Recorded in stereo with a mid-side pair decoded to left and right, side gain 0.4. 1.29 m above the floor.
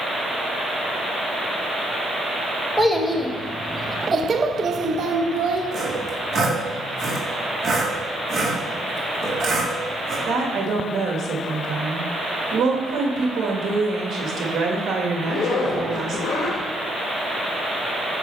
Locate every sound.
2.8 s a child speaking: straight ahead, 1.4 m; by 5.6 s 75° right, 1.1 m
5.7 s sawing: 45° right, 1.8 m
10.3 s a woman speaking: 60° right, 1.7 m
15.2 s a zipper: 55° left, 1.4 m